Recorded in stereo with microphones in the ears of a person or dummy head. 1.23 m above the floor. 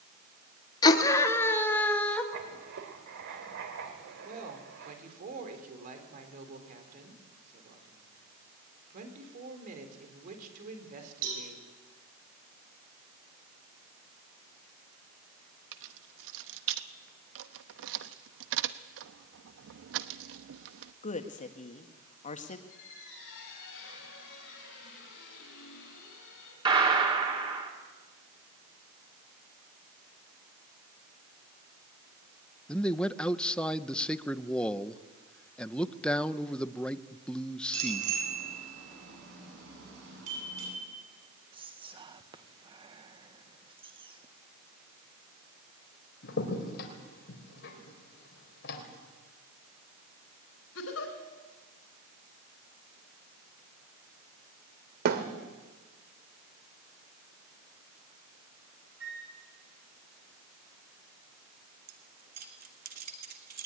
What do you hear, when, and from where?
0.8 s a scream: 30° left (ahead or behind), 2 m; by 2.2 s 10° left (ahead or behind), 4 m
2.3 s writing: 70° right (ahead or behind), 3 m
4.2 s a woman speaking: 45° right (ahead or behind), 4 m
11.2 s a cowbell: 55° right (ahead or behind), 7 m
15.7 s keys jangling: 70° right (ahead or behind), 0.9 m
21.0 s a woman speaking: 35° left (ahead or behind), 1.4 m
22.7 s a squeak: 75° left (ahead or behind), 6.5 m
26.6 s a gunshot: 30° right (ahead or behind), 3 m
32.7 s a man speaking: 10° left (ahead or behind), 0.8 m
37.7 s a bicycle bell: 80° right, 8 m
41.5 s whispering: 25° right (ahead or behind), 1.3 m
46.2 s a crack: 65° left (ahead or behind), 4 m
50.8 s a giggle: 80° left, 4 m
55.0 s a thud: 60° right (ahead or behind), 1.8 m
59.0 s a flute: 70° right (ahead or behind), 3 m
61.9 s keys jangling: 50° right (ahead or behind), 1.5 m